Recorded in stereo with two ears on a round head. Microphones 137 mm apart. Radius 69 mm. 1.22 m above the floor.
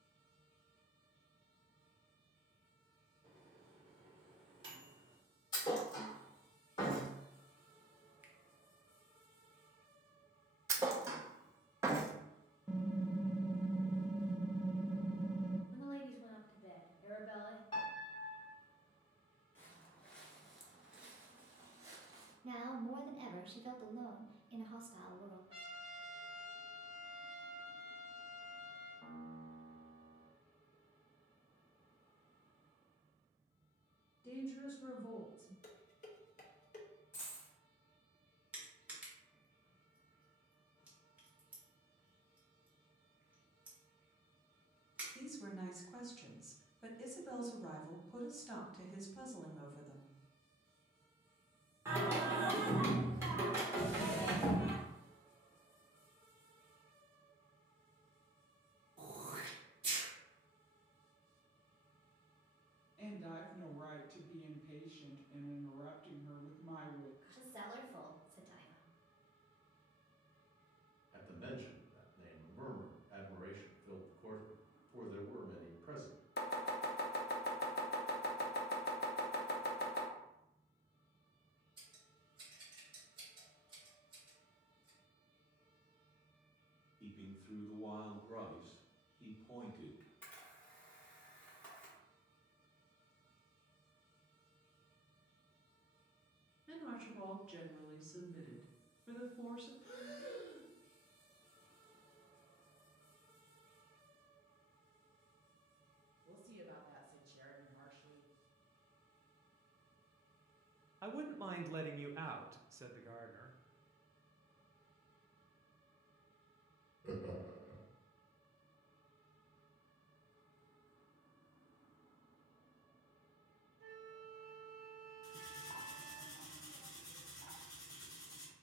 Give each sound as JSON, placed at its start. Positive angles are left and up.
{"t": 3.2, "sound": "a microwave", "side_deg": -35, "distance_m": 1.0}
{"t": 5.5, "sound": "a thud", "side_deg": 30, "distance_m": 1.3}
{"t": 8.2, "sound": "a finger snap", "side_deg": -10, "distance_m": 0.6}
{"t": 10.7, "sound": "a thud", "side_deg": -20, "distance_m": 0.5}
{"t": 12.7, "sound": "typing on a keyboard", "side_deg": -5, "distance_m": 0.7}
{"t": 15.7, "sound": "a woman speaking", "side_deg": 40, "distance_m": 0.6}
{"t": 17.7, "sound": "a piano", "side_deg": 30, "distance_m": 0.9}
{"t": 19.6, "sound": "footsteps", "side_deg": 15, "distance_m": 1.3}
{"t": 22.4, "sound": "a woman speaking", "side_deg": -40, "distance_m": 1.0}
{"t": 25.5, "sound": "a trumpet", "side_deg": -35, "distance_m": 1.1}
{"t": 29.0, "sound": "a piano", "side_deg": -5, "distance_m": 1.4}
{"t": 34.2, "sound": "a woman speaking", "side_deg": 15, "distance_m": 1.3}
{"t": 35.6, "sound": "dishes clattering", "side_deg": 50, "distance_m": 0.8}
{"t": 37.1, "sound": "a dropped coin", "side_deg": 15, "distance_m": 1.3}
{"t": 38.5, "sound": "crushing", "side_deg": -10, "distance_m": 1.3}
{"t": 45.1, "sound": "a woman speaking", "side_deg": 0, "distance_m": 1.4}
{"t": 51.9, "sound": "singing", "side_deg": -20, "distance_m": 1.5}
{"t": 53.8, "sound": "a drawer", "side_deg": 10, "distance_m": 1.4}
{"t": 59.0, "sound": "throat clearing", "side_deg": -40, "distance_m": 1.9}
{"t": 63.0, "sound": "a woman speaking", "side_deg": 0, "distance_m": 1.2}
{"t": 67.2, "sound": "a woman speaking", "side_deg": -30, "distance_m": 2.0}
{"t": 71.1, "sound": "a man speaking", "side_deg": -40, "distance_m": 2.0}
{"t": 76.4, "sound": "chopping", "side_deg": 70, "distance_m": 0.7}
{"t": 81.8, "sound": "scissors", "side_deg": -35, "distance_m": 1.7}
{"t": 87.0, "sound": "a man speaking", "side_deg": 0, "distance_m": 1.2}
{"t": 90.0, "sound": "a camera shutter", "side_deg": 10, "distance_m": 1.3}
{"t": 96.7, "sound": "a woman speaking", "side_deg": -10, "distance_m": 2.0}
{"t": 99.8, "sound": "breathing", "side_deg": 50, "distance_m": 1.1}
{"t": 106.2, "sound": "a woman speaking", "side_deg": -75, "distance_m": 0.7}
{"t": 111.0, "sound": "a man speaking", "side_deg": -20, "distance_m": 0.5}
{"t": 117.0, "sound": "laughter", "side_deg": -20, "distance_m": 1.3}
{"t": 123.8, "sound": "a flute", "side_deg": -80, "distance_m": 0.7}
{"t": 125.2, "sound": "cutlery clinking", "side_deg": 25, "distance_m": 1.3}